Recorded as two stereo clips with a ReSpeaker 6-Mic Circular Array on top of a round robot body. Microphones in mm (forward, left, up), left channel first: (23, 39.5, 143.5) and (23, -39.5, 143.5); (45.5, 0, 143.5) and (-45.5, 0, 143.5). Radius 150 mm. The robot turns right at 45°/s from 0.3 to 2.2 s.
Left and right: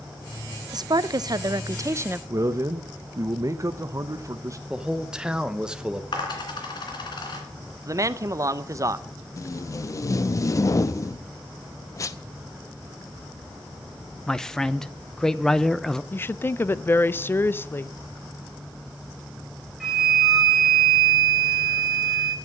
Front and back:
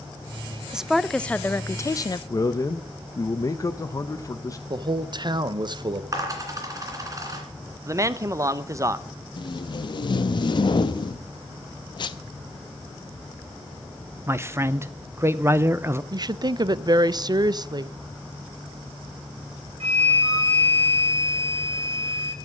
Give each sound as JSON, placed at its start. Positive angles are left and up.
{"t": 0.7, "sound": "a woman speaking", "azimuth_deg": -100, "distance_m": 0.7}
{"t": 2.3, "sound": "a man speaking", "azimuth_deg": -50, "distance_m": 0.9}
{"t": 4.7, "sound": "a man speaking", "azimuth_deg": -170, "distance_m": 1.1}
{"t": 6.1, "sound": "a dropped coin", "azimuth_deg": 125, "distance_m": 2.5}
{"t": 7.9, "sound": "a man speaking", "azimuth_deg": -130, "distance_m": 0.9}
{"t": 9.4, "sound": "tape being pulled", "azimuth_deg": 40, "distance_m": 0.7}
{"t": 14.3, "sound": "a man speaking", "azimuth_deg": 165, "distance_m": 0.9}
{"t": 16.1, "sound": "a woman speaking", "azimuth_deg": 145, "distance_m": 0.6}
{"t": 19.8, "sound": "a flute", "azimuth_deg": -175, "distance_m": 3.0}